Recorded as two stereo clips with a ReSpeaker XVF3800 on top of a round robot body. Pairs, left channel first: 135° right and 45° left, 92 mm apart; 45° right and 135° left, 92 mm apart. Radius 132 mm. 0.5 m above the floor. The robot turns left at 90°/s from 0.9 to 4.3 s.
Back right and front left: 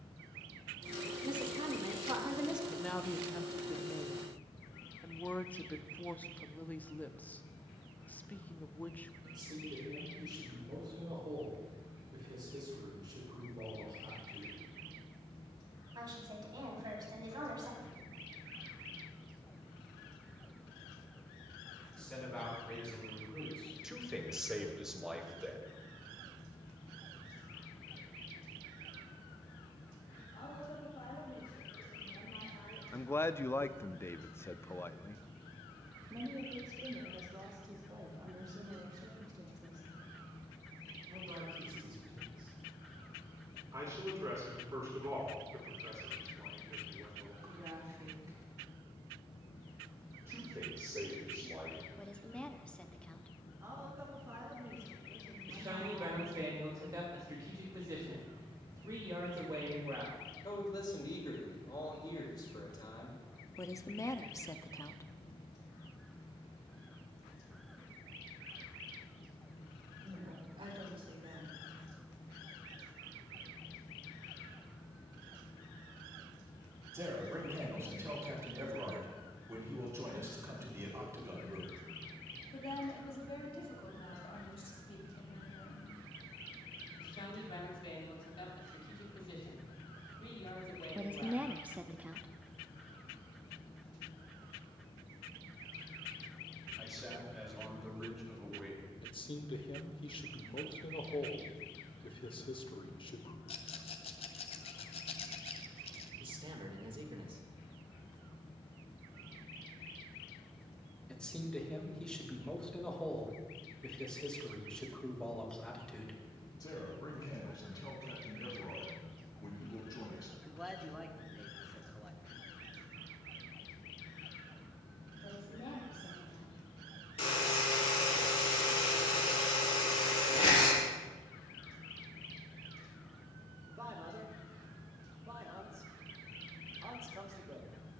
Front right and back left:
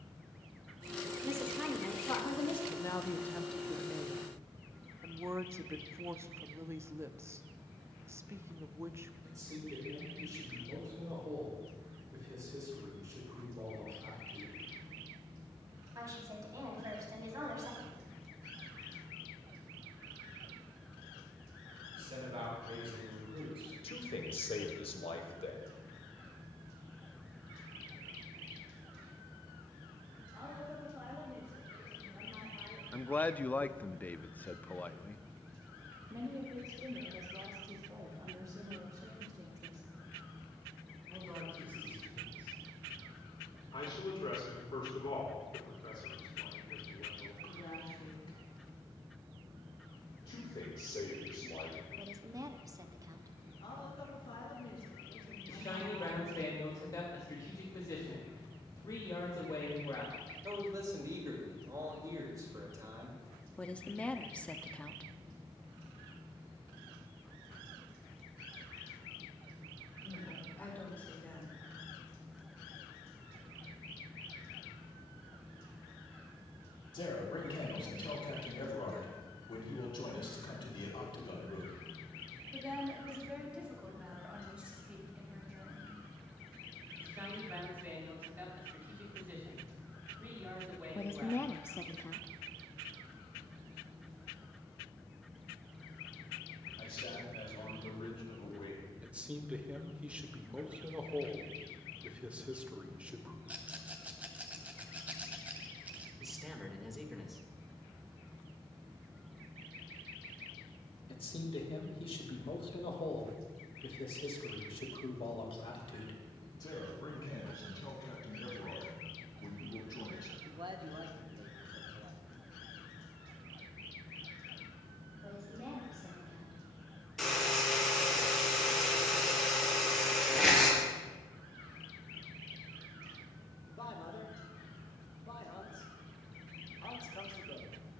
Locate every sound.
1.2 s a woman speaking: 85° left, 2.0 m; by 2.6 s 40° right, 2.0 m
2.7 s a woman speaking: 50° right, 0.9 m; by 9.1 s 165° left, 0.9 m
9.2 s a man speaking: 80° left, 7 m
15.9 s a woman speaking: 85° left, 5 m
21.9 s a man speaking: 145° left, 6.5 m
23.8 s a man speaking: 40° right, 2 m
30.3 s a woman speaking: 150° right, 3.5 m
32.9 s a man speaking: 100° right, 0.7 m
36.1 s a woman speaking: 90° left, 2.5 m
41.1 s a man speaking: 65° left, 7 m
43.7 s a man speaking: 10° right, 6 m
47.4 s a woman speaking: 10° right, 5 m
50.2 s a man speaking: 15° right, 3.5 m
52.0 s a woman speaking: 150° left, 1.3 m
53.6 s a woman speaking: 20° right, 5 m
55.5 s a man speaking: straight ahead, 3 m
60.4 s a man speaking: 175° right, 3.5 m
63.6 s a woman speaking: 115° right, 1.1 m
70.0 s a woman speaking: 25° left, 6.5 m
76.9 s a man speaking: 15° right, 5.5 m
82.5 s a woman speaking: 150° right, 3.5 m
87.0 s a man speaking: 155° right, 5 m
91.0 s a woman speaking: 10° right, 0.9 m
96.8 s a man speaking: 45° right, 4 m
99.0 s a man speaking: 150° right, 1.8 m
103.5 s a rattle: 150° right, 0.8 m
106.2 s a man speaking: 45° left, 2.5 m
111.1 s a man speaking: 55° right, 3 m
116.6 s a man speaking: 90° right, 4 m
120.4 s a man speaking: 130° left, 1.9 m
125.2 s a woman speaking: 135° right, 4 m
127.2 s a buzzer: 130° right, 5.5 m
133.7 s a man speaking: 15° right, 2.5 m